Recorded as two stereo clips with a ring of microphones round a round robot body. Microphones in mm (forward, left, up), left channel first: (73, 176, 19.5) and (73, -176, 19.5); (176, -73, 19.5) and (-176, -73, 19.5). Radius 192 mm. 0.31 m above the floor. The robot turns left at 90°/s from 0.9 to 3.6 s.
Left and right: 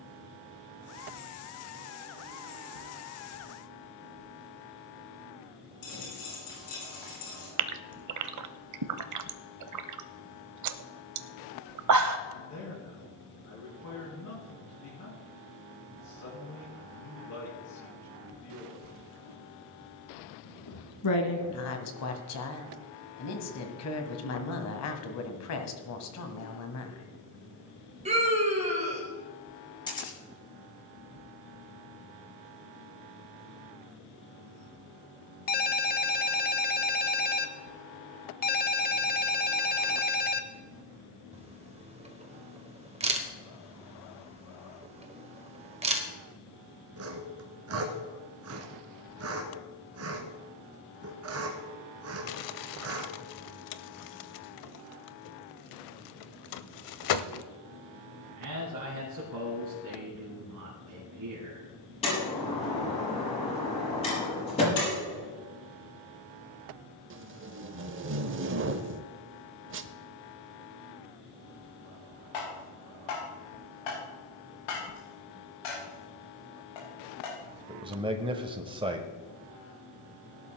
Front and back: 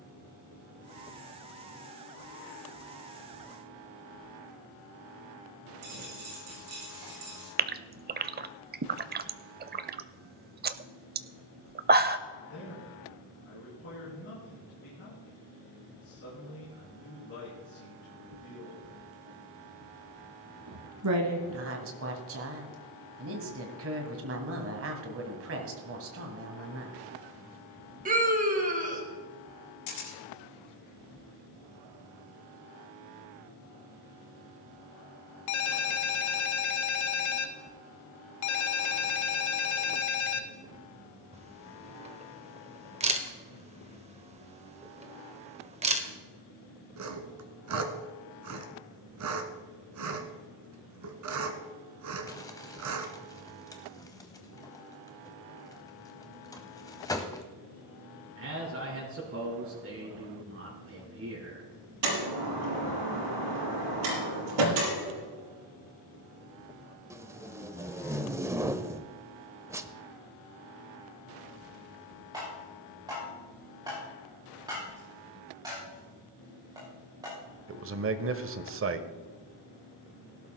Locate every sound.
5.8 s a dropped coin: 125° left, 6 m
7.6 s a gasp: 120° right, 0.7 m
12.3 s a man speaking: 55° left, 4 m
18.8 s writing: 135° left, 1.6 m
21.4 s a woman speaking: 130° left, 1.7 m
28.1 s a scream: 140° right, 1.7 m
29.9 s a camera shutter: 15° left, 5.5 m
35.5 s a ringtone: 30° left, 1.0 m
41.3 s a camera shutter: 135° right, 1.4 m
47.0 s sawing: 140° right, 1.6 m
52.3 s crumpling: 80° left, 0.7 m
58.4 s a man speaking: 130° right, 3 m
62.0 s a door slam: 165° left, 6.5 m
64.8 s a door slam: 135° left, 6 m
67.1 s tape being pulled: 105° right, 0.6 m
72.3 s tapping: 100° left, 6 m
77.7 s a man speaking: 160° right, 1.1 m